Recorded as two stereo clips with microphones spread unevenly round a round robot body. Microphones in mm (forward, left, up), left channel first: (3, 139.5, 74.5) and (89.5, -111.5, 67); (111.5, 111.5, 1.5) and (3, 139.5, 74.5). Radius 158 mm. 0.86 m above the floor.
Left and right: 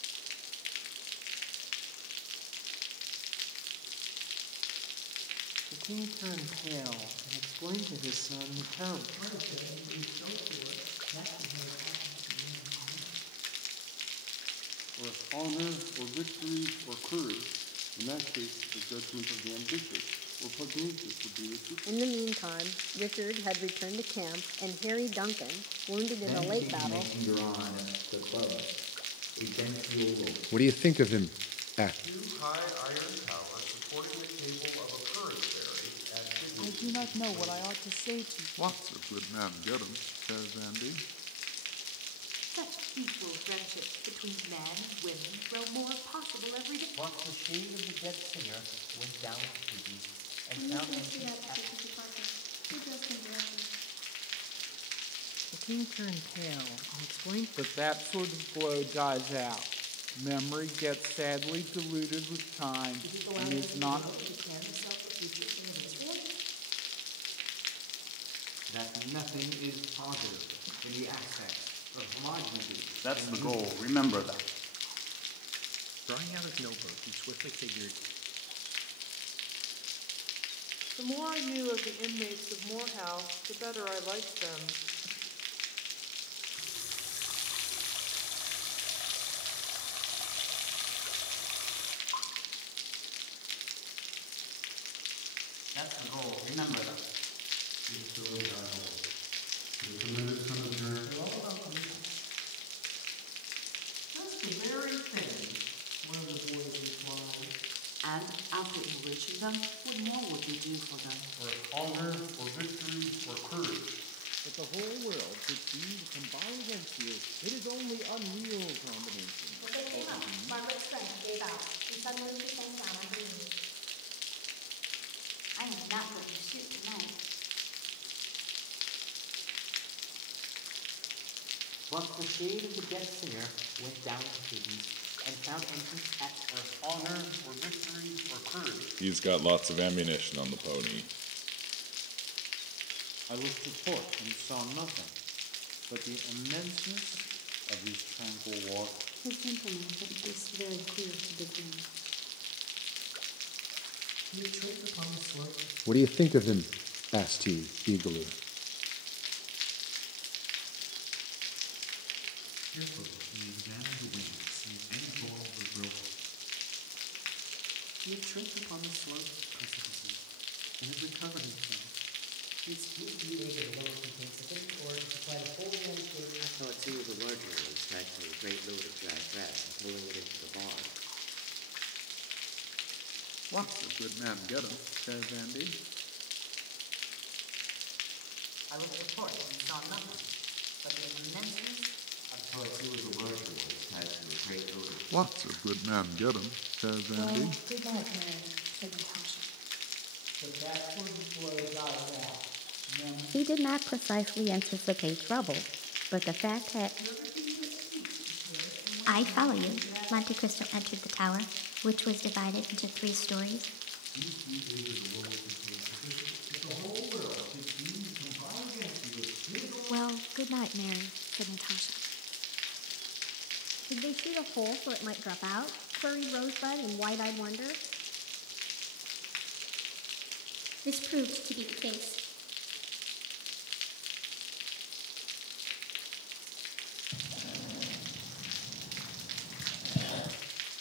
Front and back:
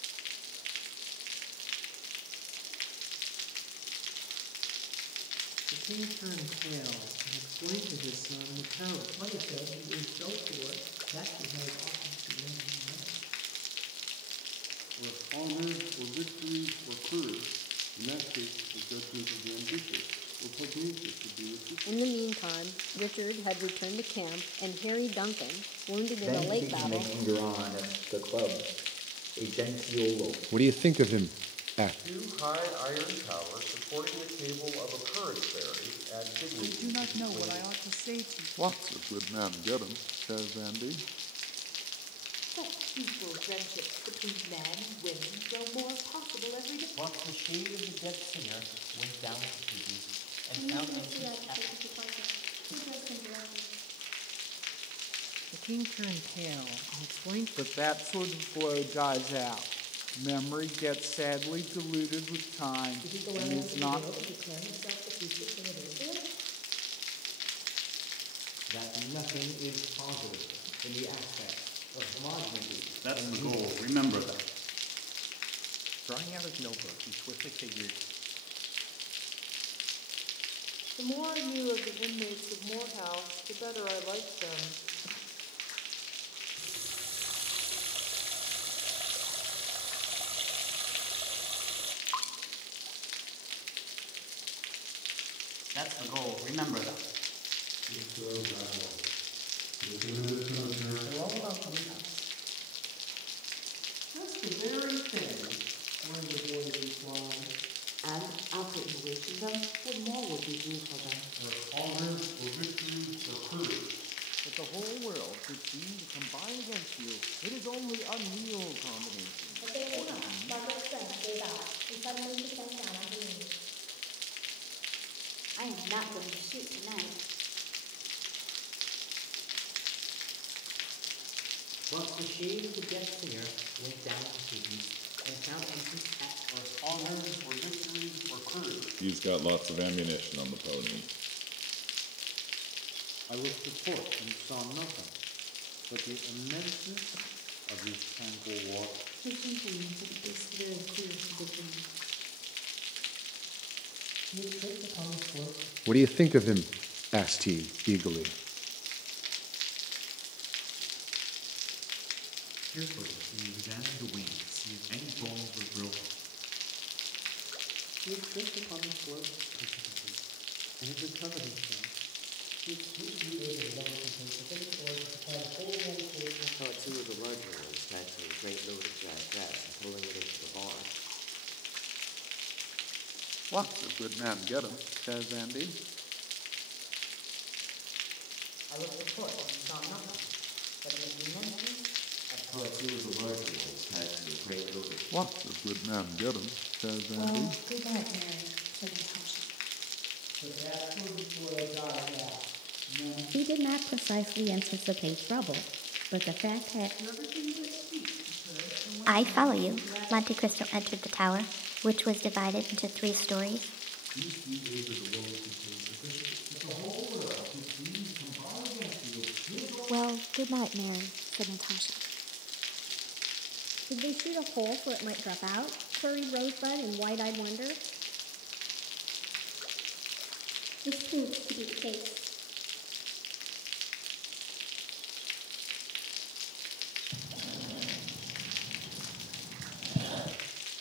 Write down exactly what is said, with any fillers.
The king turned pale and explained to his son the toad. Mother said he was so poor that was no problem to make him honor. For honor, for victory, for courage, in that case, the judgment of the ambitious or pugnacious would be with you. In the meantime, Richard had returned to camp, and Harry Duncan, wounded in a lake battle. Then came Enguerrand at the club, a gentiolo. What do you think of him? Ah. Two high iron towers supporting the cable of a currant berry at Dignity. I do not know what I ought to say to you. Lots of good men get them, says Andy. Such equal friendship between men and women grow more possible every day. Once the shade of the dead singer went down to Phoebe and found him. The king turned pale and explained. But that sort of blow dies out. Memory gets sadly diluted with time and is not. That nothing is positive in the aspect of homogeneity. That's the goal. Remember that. Drawing out his notebook, he swiftly figured. The more I knew of the inmates of Morehouse, the better I liked them. That's the goal. Remember that. That's the very thing, one of the boys replied. And after enriching them, what more would you do for them? For honor, for victory, for courage. But the whole world could seem to combine against you. It is only a real combination. I am not going to shoot tonight. Once the shade of the dead singer went down to Hades and found entrance at for honor, for victory, for courage. He's got lots of ammunition on the pony. I looked to port and saw nothing but the immenseness of his tranquil water. His gentleman made this very clear to the king. What do you think of him? Asked he eagerly. Carefully, he examined the wing to see if any bones were broken. He had tripped upon the slope of precipices and had recovered himself. He had two days of long intensity in order to find a whole landscape. I saw two of the larger ones catching a great load of dry grass and pulling it into the barn. Lots of good men get them, says Andy. I looked at port and saw nothing, but the immenseness of saw two of the larger ones catching a great load of. Lots of good men get them, says Andy. Well, good night, Mary, said Natasha. But that's where the boy got out. He did not precisely anticipate trouble, but the fact that. I follow you. Monte Cristo entered the tower, which was divided into three stories. Well, good night, Mary, said Natasha. Did they shoot a hole so it might drop out? Queried Rosebud in wide-eyed wonder. This proves to be the case.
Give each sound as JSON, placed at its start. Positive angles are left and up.
{"t": 5.7, "sound": "a woman speaking", "azimuth_deg": -145, "distance_m": 2.0}
{"t": 9.2, "sound": "a man speaking", "azimuth_deg": 90, "distance_m": 8.5}
{"t": 15.0, "sound": "a man speaking", "azimuth_deg": -170, "distance_m": 1.7}
{"t": 21.9, "sound": "a woman speaking", "azimuth_deg": 5, "distance_m": 1.0}
{"t": 26.2, "sound": "a man speaking", "azimuth_deg": 100, "distance_m": 3.5}
{"t": 30.5, "sound": "a man speaking", "azimuth_deg": 115, "distance_m": 0.6}
{"t": 32.0, "sound": "a man speaking", "azimuth_deg": 105, "distance_m": 5.0}
{"t": 36.6, "sound": "a woman speaking", "azimuth_deg": 180, "distance_m": 1.0}
{"t": 38.6, "sound": "a man speaking", "azimuth_deg": 100, "distance_m": 1.0}
{"t": 42.5, "sound": "a woman speaking", "azimuth_deg": -45, "distance_m": 2.0}
{"t": 47.0, "sound": "a man speaking", "azimuth_deg": 30, "distance_m": 5.5}
{"t": 50.6, "sound": "a woman speaking", "azimuth_deg": 165, "distance_m": 3.0}
{"t": 55.5, "sound": "a woman speaking", "azimuth_deg": 160, "distance_m": 0.8}
{"t": 57.6, "sound": "a woman speaking", "azimuth_deg": 10, "distance_m": 1.5}
{"t": 63.0, "sound": "a woman speaking", "azimuth_deg": -95, "distance_m": 4.0}
{"t": 68.7, "sound": "a man speaking", "azimuth_deg": -50, "distance_m": 2.5}
{"t": 73.0, "sound": "a man speaking", "azimuth_deg": -170, "distance_m": 2.0}
{"t": 76.1, "sound": "a man speaking", "azimuth_deg": -65, "distance_m": 1.4}
{"t": 81.0, "sound": "a woman speaking", "azimuth_deg": 15, "distance_m": 3.0}
{"t": 86.6, "sound": "a running tap", "azimuth_deg": 130, "distance_m": 2.5}
{"t": 92.0, "sound": "dripping", "azimuth_deg": 50, "distance_m": 3.0}
{"t": 95.8, "sound": "a man speaking", "azimuth_deg": 95, "distance_m": 6.5}
{"t": 97.9, "sound": "a man speaking", "azimuth_deg": -165, "distance_m": 9.0}
{"t": 101.0, "sound": "a man speaking", "azimuth_deg": 95, "distance_m": 6.0}
{"t": 104.1, "sound": "a woman speaking", "azimuth_deg": 140, "distance_m": 6.5}
{"t": 108.0, "sound": "a woman speaking", "azimuth_deg": -110, "distance_m": 3.0}
{"t": 111.4, "sound": "a man speaking", "azimuth_deg": -165, "distance_m": 6.0}
{"t": 114.5, "sound": "a man speaking", "azimuth_deg": -25, "distance_m": 1.5}
{"t": 119.6, "sound": "a woman speaking", "azimuth_deg": -115, "distance_m": 5.0}
{"t": 125.6, "sound": "a woman speaking", "azimuth_deg": 125, "distance_m": 3.5}
{"t": 131.9, "sound": "a man speaking", "azimuth_deg": -150, "distance_m": 3.5}
{"t": 136.5, "sound": "a man speaking", "azimuth_deg": 15, "distance_m": 7.0}
{"t": 139.0, "sound": "a man speaking", "azimuth_deg": -130, "distance_m": 0.8}
{"t": 143.3, "sound": "a man speaking", "azimuth_deg": -135, "distance_m": 1.3}
{"t": 149.2, "sound": "a woman speaking", "azimuth_deg": -170, "distance_m": 2.0}
{"t": 154.3, "sound": "a man speaking", "azimuth_deg": -110, "distance_m": 4.5}
{"t": 155.9, "sound": "a man speaking", "azimuth_deg": 40, "distance_m": 0.7}
{"t": 162.7, "sound": "a man speaking", "azimuth_deg": 80, "distance_m": 9.0}
{"t": 168.1, "sound": "a man speaking", "azimuth_deg": -100, "distance_m": 2.0}
{"t": 173.0, "sound": "a man speaking", "azimuth_deg": -125, "distance_m": 5.5}
{"t": 176.6, "sound": "a man speaking", "azimuth_deg": -20, "distance_m": 3.0}
{"t": 183.5, "sound": "a man speaking", "azimuth_deg": 70, "distance_m": 2.0}
{"t": 188.7, "sound": "a man speaking", "azimuth_deg": -65, "distance_m": 4.0}
{"t": 192.5, "sound": "a man speaking", "azimuth_deg": 135, "distance_m": 8.5}
{"t": 195.1, "sound": "a man speaking", "azimuth_deg": -50, "distance_m": 0.6}
{"t": 197.2, "sound": "a woman speaking", "azimuth_deg": 0, "distance_m": 5.0}
{"t": 200.4, "sound": "a woman speaking", "azimuth_deg": -145, "distance_m": 6.0}
{"t": 203.3, "sound": "a woman speaking", "azimuth_deg": -170, "distance_m": 0.8}
{"t": 207.0, "sound": "a woman speaking", "azimuth_deg": 105, "distance_m": 9.5}
{"t": 209.1, "sound": "a woman speaking", "azimuth_deg": 75, "distance_m": 1.5}
{"t": 214.2, "sound": "a man speaking", "azimuth_deg": 120, "distance_m": 8.5}
{"t": 216.5, "sound": "a man speaking", "azimuth_deg": -130, "distance_m": 9.5}
{"t": 219.9, "sound": "a woman speaking", "azimuth_deg": 90, "distance_m": 0.9}
{"t": 223.9, "sound": "a woman speaking", "azimuth_deg": 145, "distance_m": 0.9}
{"t": 230.8, "sound": "a woman speaking", "azimuth_deg": -125, "distance_m": 2.5}
{"t": 237.1, "sound": "breathing", "azimuth_deg": 180, "distance_m": 1.7}